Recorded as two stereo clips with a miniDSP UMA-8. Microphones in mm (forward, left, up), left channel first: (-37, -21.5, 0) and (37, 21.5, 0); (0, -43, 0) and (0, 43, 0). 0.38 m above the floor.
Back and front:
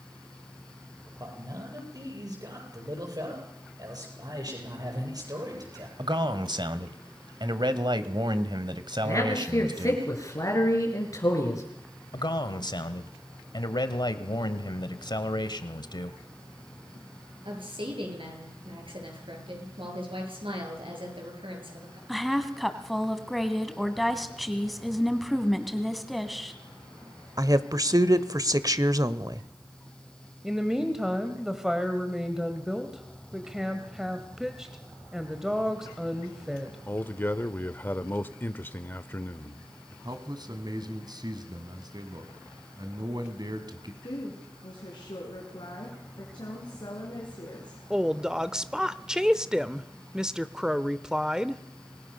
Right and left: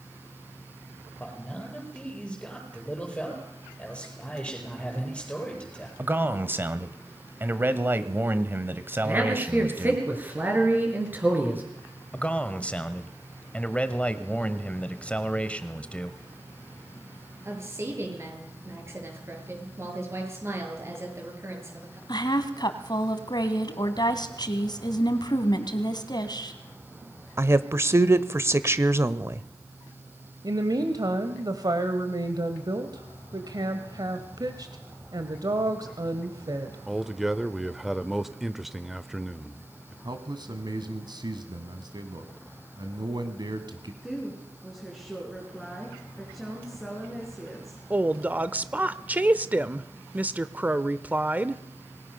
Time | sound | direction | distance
1.2 | a man speaking | 10° right | 8.5 m
6.0 | a man speaking | 30° left | 1.7 m
9.0 | a man speaking | 155° left | 7 m
12.1 | a man speaking | 165° right | 1.6 m
17.4 | a woman speaking | 30° left | 7.5 m
22.1 | a woman speaking | 60° right | 2.5 m
27.4 | a woman speaking | 45° left | 1.1 m
30.4 | a woman speaking | 110° left | 1.9 m
36.9 | a man speaking | 175° left | 0.9 m
40.0 | a man speaking | 60° left | 2.5 m
44.0 | a woman speaking | 175° left | 5.5 m
47.9 | a woman speaking | 95° left | 0.9 m